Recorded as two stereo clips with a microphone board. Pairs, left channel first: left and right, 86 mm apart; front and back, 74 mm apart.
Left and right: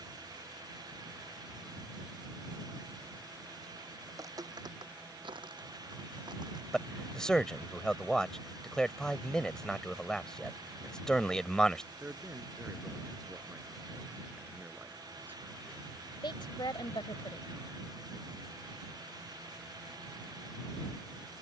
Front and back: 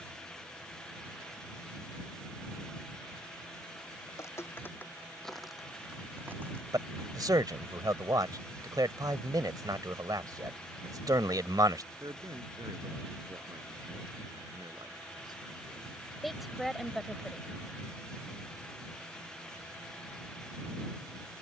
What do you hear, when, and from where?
4.1 s footsteps: 40° right; by 6.6 s 120° right
6.7 s a man speaking: 170° left
12.0 s a man speaking: 160° right
16.2 s a woman speaking: 90° left